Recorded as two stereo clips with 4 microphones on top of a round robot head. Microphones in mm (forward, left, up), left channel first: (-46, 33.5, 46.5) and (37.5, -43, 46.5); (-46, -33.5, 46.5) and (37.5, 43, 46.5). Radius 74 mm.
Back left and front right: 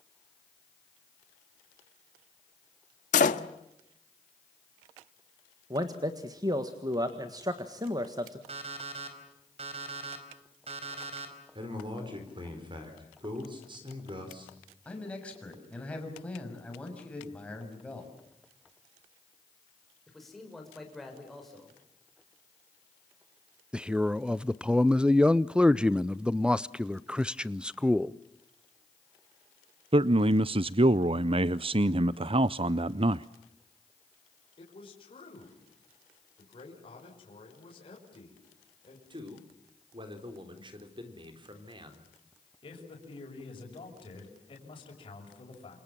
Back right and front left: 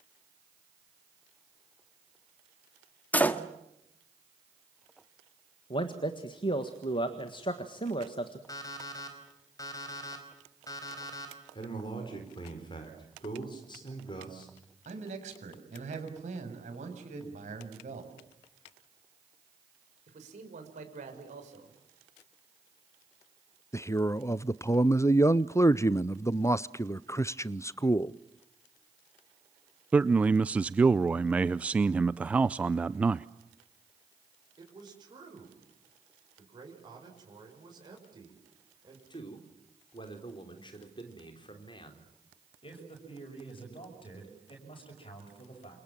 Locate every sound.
3.1 s a door slam: 145° left, 1.3 m
5.7 s a man speaking: 95° right, 1.7 m
8.5 s an alarm clock: 75° right, 4.5 m
11.6 s a man speaking: 90° right, 5 m
14.8 s a man speaking: 60° left, 6.5 m
20.1 s a man speaking: 50° left, 6.5 m
23.7 s a man speaking: 110° right, 0.6 m
29.9 s a man speaking: 35° right, 0.5 m
34.6 s a man speaking: 95° left, 6.5 m
39.1 s a man speaking: 90° right, 4 m
42.6 s a man speaking: straight behind, 6 m